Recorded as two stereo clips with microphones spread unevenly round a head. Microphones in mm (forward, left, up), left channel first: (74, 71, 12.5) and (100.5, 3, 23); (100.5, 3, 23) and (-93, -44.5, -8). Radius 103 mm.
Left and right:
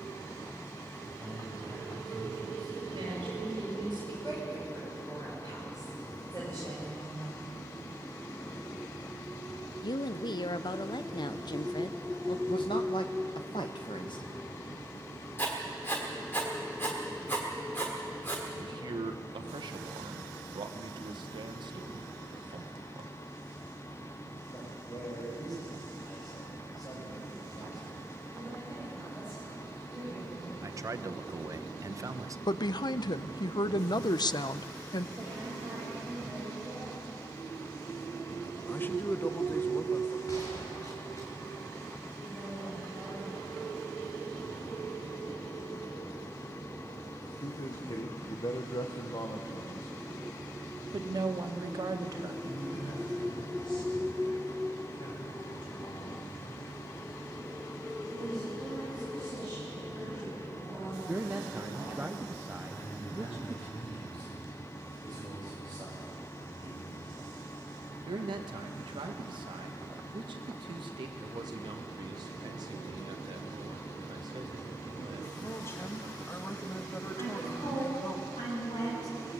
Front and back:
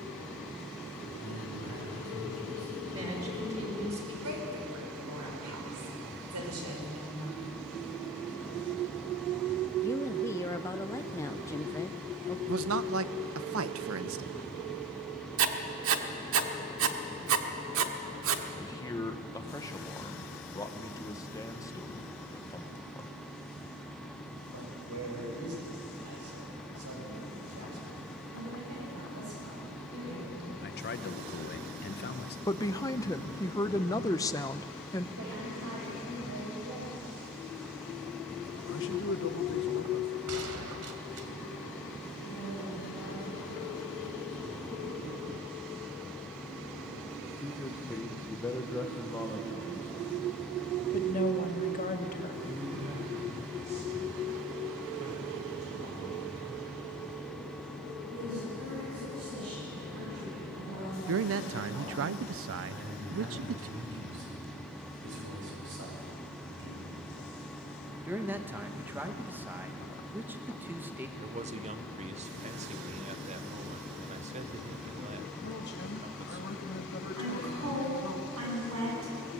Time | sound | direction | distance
1.2 | a man speaking | 155° right | 9.5 m
2.9 | a woman speaking | 105° right | 6 m
4.2 | a woman speaking | 170° right | 5.5 m
9.8 | a woman speaking | 95° left | 0.6 m
12.5 | a man speaking | 165° left | 0.8 m
15.4 | writing | 170° right | 1.3 m
18.6 | a man speaking | 60° right | 1.6 m
24.5 | a man speaking | 175° left | 5 m
28.3 | a woman speaking | 165° right | 9 m
30.6 | a man speaking | 25° right | 1.0 m
32.5 | a woman speaking | 90° left | 0.7 m
35.2 | a woman speaking | 145° right | 5.5 m
38.7 | a man speaking | 50° left | 1.2 m
40.3 | a gunshot | straight behind | 2 m
42.1 | a woman speaking | 140° right | 9.5 m
47.4 | a man speaking | 95° left | 1.4 m
50.9 | a woman speaking | 40° right | 1.9 m
52.4 | a man speaking | 135° left | 8 m
58.1 | a woman speaking | 150° right | 9.5 m
61.1 | a man speaking | 150° right | 0.5 m
62.7 | a man speaking | 140° right | 7.5 m
68.0 | a man speaking | 85° right | 1.4 m
71.2 | a man speaking | 115° right | 1.2 m
75.4 | a woman speaking | 55° left | 1.9 m
77.2 | a woman speaking | 165° left | 9.5 m